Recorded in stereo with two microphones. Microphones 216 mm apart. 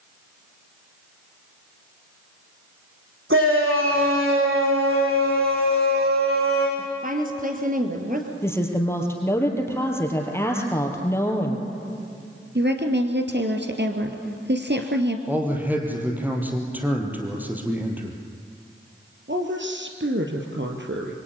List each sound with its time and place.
3.3 s a shout: 70° right (ahead or behind), 7.5 m; by 6.7 s 80° right, 7 m
6.8 s a woman speaking: 40° right (ahead or behind), 3 m
8.4 s a woman speaking: 10° left (ahead or behind), 3.5 m
12.6 s a woman speaking: 55° right (ahead or behind), 2.5 m
15.3 s a man speaking: 10° right (ahead or behind), 4 m
19.3 s a woman speaking: 60° right (ahead or behind), 3 m